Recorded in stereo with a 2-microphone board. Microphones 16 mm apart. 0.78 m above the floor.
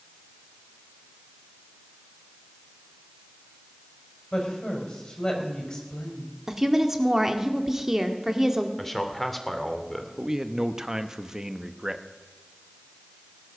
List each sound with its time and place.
4.3 s a woman speaking: 45° left (ahead or behind), 4.5 m
6.5 s a woman speaking: 25° right (ahead or behind), 1.6 m
8.8 s a man speaking: 10° left (ahead or behind), 2 m
10.2 s a man speaking: 35° right (ahead or behind), 0.9 m